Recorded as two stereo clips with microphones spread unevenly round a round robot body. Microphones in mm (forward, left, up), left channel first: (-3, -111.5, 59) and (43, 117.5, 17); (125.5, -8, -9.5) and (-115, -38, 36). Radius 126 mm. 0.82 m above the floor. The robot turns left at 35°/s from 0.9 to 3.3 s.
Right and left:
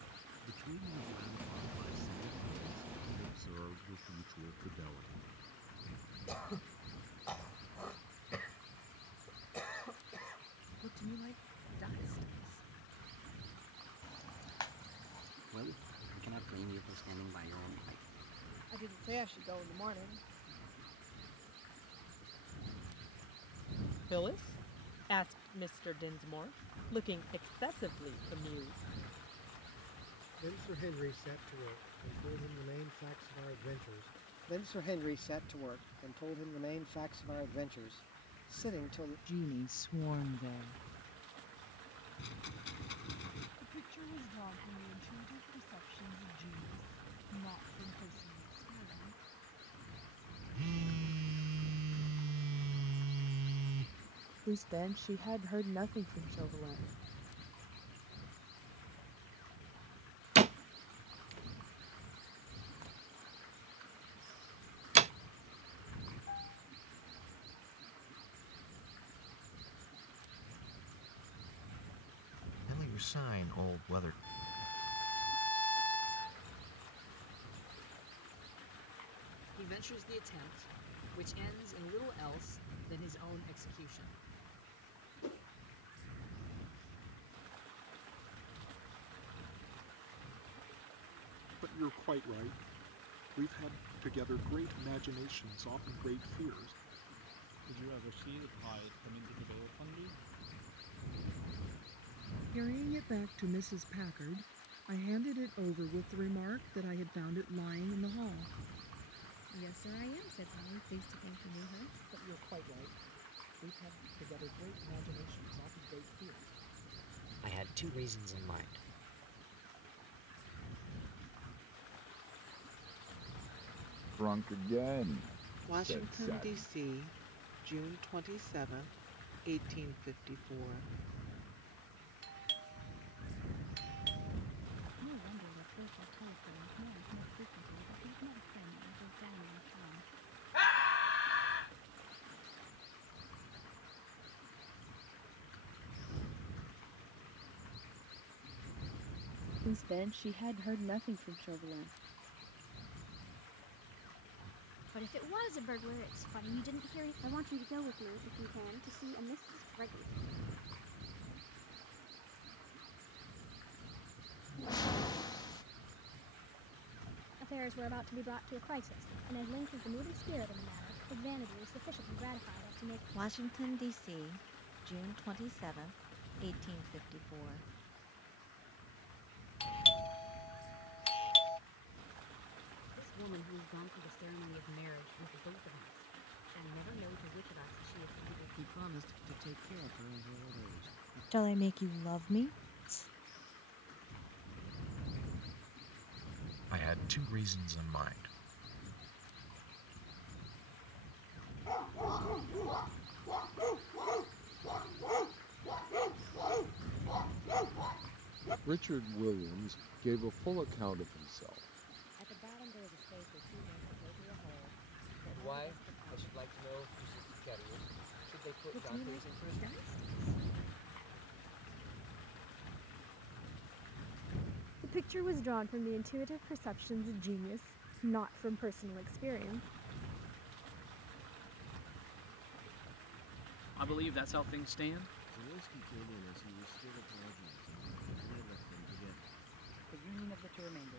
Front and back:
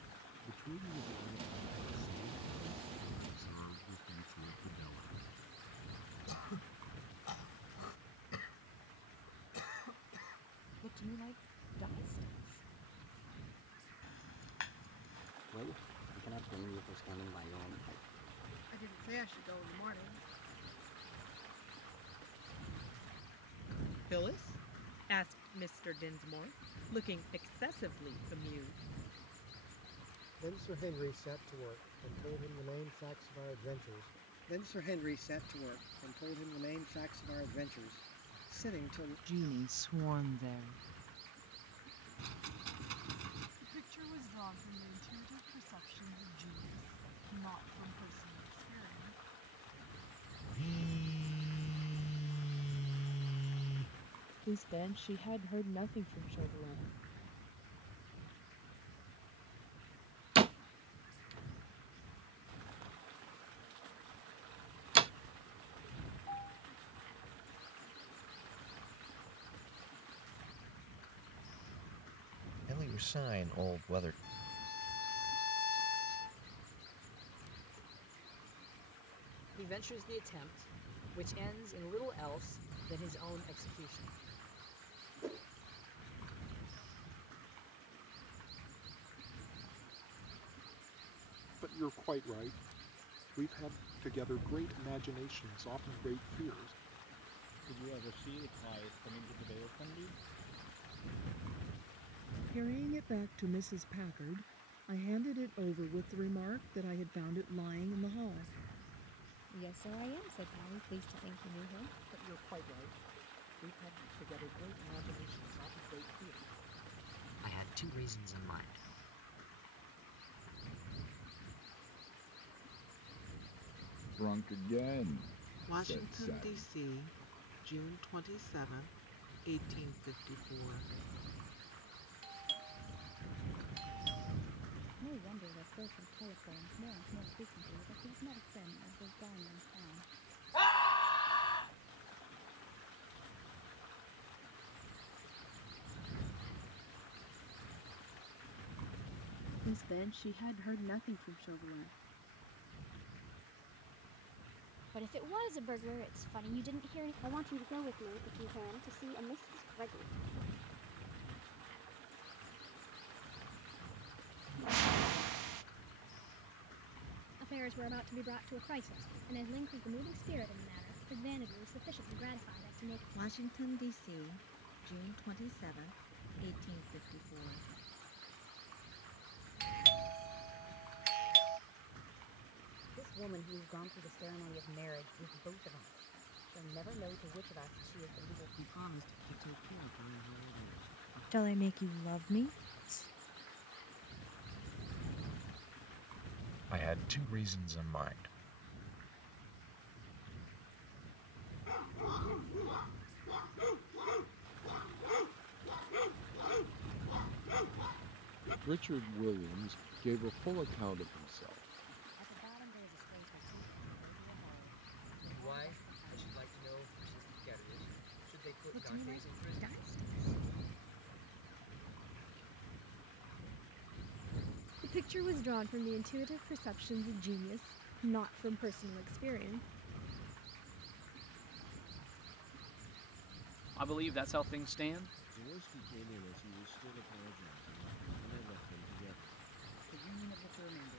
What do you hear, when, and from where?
0.4 s a man speaking: 90° left; by 5.2 s 5° left
6.3 s throat clearing: 20° right
10.8 s a woman speaking: 55° right
14.0 s ticking: 30° right
15.5 s a man speaking: 80° left
18.7 s a woman speaking: 20° left
24.1 s a woman speaking: 25° right
30.4 s a man speaking: 65° right
34.5 s a man speaking: 30° right
39.3 s a woman speaking: 155° right
42.2 s a rattle: 145° right
43.6 s a woman speaking: 165° right
50.5 s a phone buzzing: 75° left
54.5 s a woman speaking: 30° left
60.4 s a door slam: 115° left
66.3 s a piano: 60° right
72.7 s a man speaking: 115° right
74.2 s a violin: 20° right
79.6 s a man speaking: 75° right
85.2 s a whoosh: 90° right
91.6 s a man speaking: 90° left
97.7 s a man speaking: 70° left
102.5 s a woman speaking: 125° left
109.5 s a woman speaking: 60° right
112.1 s a man speaking: 90° left
117.4 s a man speaking: 20° left
124.2 s a man speaking: 15° left
125.7 s a woman speaking: 30° left
132.2 s a doorbell: 115° left
135.0 s a woman speaking: 105° left
140.5 s a scream: 65° right
149.7 s a woman speaking: 30° left
154.9 s a woman speaking: 105° right
157.2 s a woman speaking: 105° left
164.5 s a whoosh: straight behind
167.4 s a woman speaking: 135° left
173.1 s a woman speaking: straight ahead
179.6 s a doorbell: 160° right
183.0 s a woman speaking: 75° right
188.6 s a man speaking: 35° left
191.3 s a woman speaking: 35° right
196.7 s a man speaking: 100° left
201.7 s a dog barking: 30° right
208.7 s a man speaking: 120° left
212.2 s a woman speaking: 175° left
215.3 s a man speaking: 30° right
218.7 s a woman speaking: 165° right
224.8 s a woman speaking: 135° left
233.8 s a man speaking: 75° right
235.3 s a man speaking: 55° right
239.9 s a man speaking: 15° right